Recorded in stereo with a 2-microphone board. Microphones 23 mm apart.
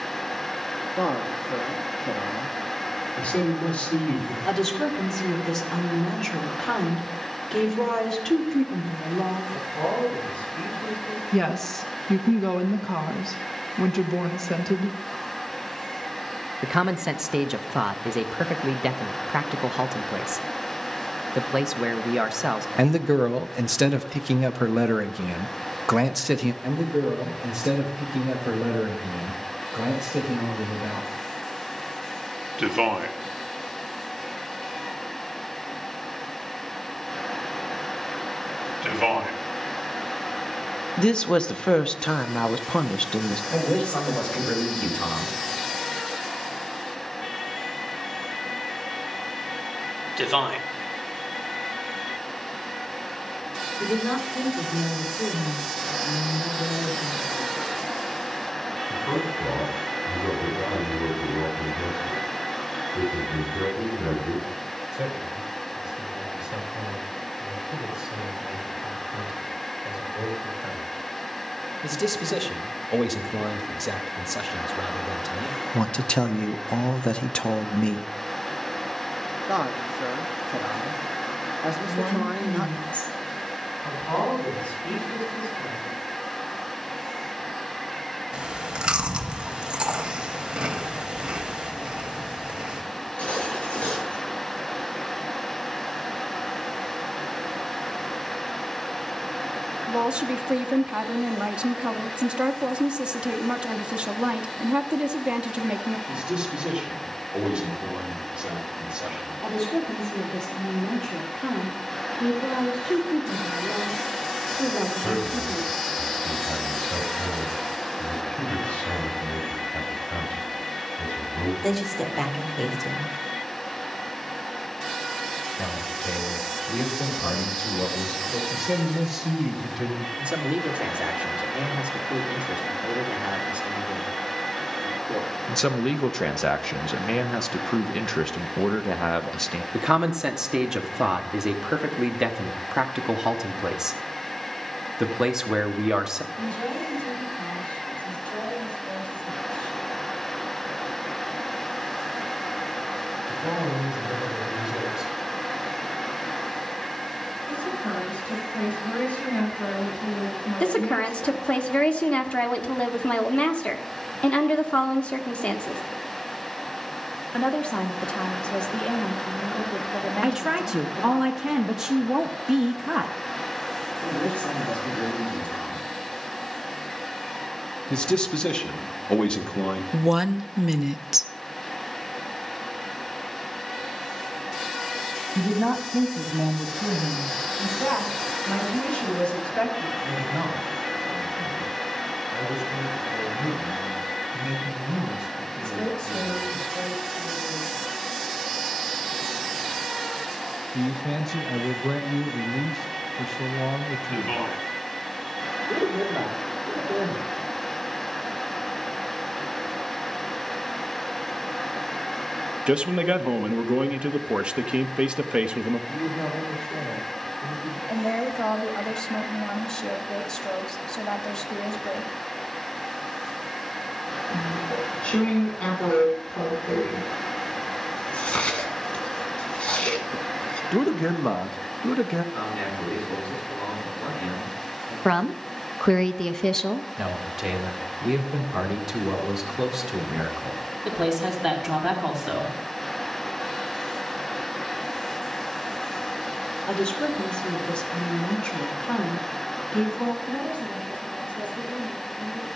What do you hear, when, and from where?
1.0 s a man speaking: 45° left (ahead or behind), 0.9 m
3.2 s a man speaking: 65° left (ahead or behind), 2.5 m
4.5 s a woman speaking: 25° left (ahead or behind), 2 m
9.5 s a man speaking: 85° left, 7.5 m
11.3 s a woman speaking: 15° left (ahead or behind), 1.0 m
16.6 s a man speaking: 15° right (ahead or behind), 0.7 m
22.8 s a man speaking: centre (ahead or behind), 0.5 m
26.6 s a man speaking: 15° right (ahead or behind), 2.5 m
32.6 s a man speaking: 25° right (ahead or behind), 0.9 m
38.8 s a man speaking: centre (ahead or behind), 4 m
41.0 s a woman speaking: 45° left (ahead or behind), 0.7 m
43.5 s a man speaking: 70° left (ahead or behind), 3.5 m
50.2 s a man speaking: 10° right (ahead or behind), 1.7 m
53.8 s a woman speaking: 55° left (ahead or behind), 2.5 m
58.9 s a man speaking: 65° left (ahead or behind), 3.5 m
64.9 s a man speaking: 30° right (ahead or behind), 3.5 m
71.8 s a man speaking: centre (ahead or behind), 1.0 m
75.7 s a man speaking: 45° left (ahead or behind), 0.6 m
79.5 s a man speaking: 15° right (ahead or behind), 0.9 m
81.8 s a woman speaking: 85° left, 6.5 m
83.8 s a man speaking: 75° left (ahead or behind), 9 m
88.3 s chewing: 50° right (ahead or behind), 1.8 m
92.9 s cutlery clinking: 90° left, 7.5 m
99.9 s a woman speaking: 55° right (ahead or behind), 0.9 m
106.1 s a man speaking: 25° right (ahead or behind), 2.5 m
109.4 s a woman speaking: 35° left (ahead or behind), 1.8 m
115.0 s a man speaking: 80° left, 5.5 m
121.6 s a woman speaking: 5° left (ahead or behind), 2.5 m
125.6 s a man speaking: 65° left (ahead or behind), 3 m
128.5 s a man speaking: centre (ahead or behind), 3 m
130.2 s a man speaking: 65° right (ahead or behind), 1.8 m
135.5 s a man speaking: 20° left (ahead or behind), 0.7 m
139.7 s a man speaking: 20° right (ahead or behind), 1.2 m
146.3 s a woman speaking: 85° left, 4.5 m
153.3 s a man speaking: 20° right (ahead or behind), 4 m
157.5 s a woman speaking: 70° left (ahead or behind), 5.5 m
160.6 s a woman speaking: 70° left (ahead or behind), 1.3 m
167.3 s a woman speaking: 45° left (ahead or behind), 1.3 m
170.2 s a woman speaking: 25° right (ahead or behind), 0.9 m
174.0 s a man speaking: 70° left (ahead or behind), 6.5 m
177.9 s a man speaking: 45° left (ahead or behind), 1.1 m
179.9 s a woman speaking: 15° right (ahead or behind), 0.6 m
185.3 s a woman speaking: 10° right (ahead or behind), 1.3 m
187.6 s a woman speaking: 65° left (ahead or behind), 4.5 m
190.0 s a man speaking: 25° right (ahead or behind), 3.5 m
195.6 s a woman speaking: 40° left (ahead or behind), 3.5 m
200.7 s a man speaking: 10° left (ahead or behind), 0.7 m
204.1 s a man speaking: 85° left, 7 m
205.7 s a man speaking: 35° right (ahead or behind), 3 m
212.7 s a man speaking: 45° right (ahead or behind), 0.6 m
215.9 s a man speaking: 60° left (ahead or behind), 2 m
217.9 s a woman speaking: 25° left (ahead or behind), 1.2 m
224.3 s chewing: 70° left (ahead or behind), 1.8 m
230.7 s a man speaking: 20° left (ahead or behind), 0.6 m
232.3 s a man speaking: 75° left (ahead or behind), 9 m
235.1 s a woman speaking: 20° left (ahead or behind), 0.7 m
237.0 s a man speaking: 10° right (ahead or behind), 2.0 m
240.8 s a woman speaking: 10° right (ahead or behind), 3.5 m
246.7 s a woman speaking: 50° left (ahead or behind), 1.4 m
250.2 s a woman speaking: 75° left (ahead or behind), 7.5 m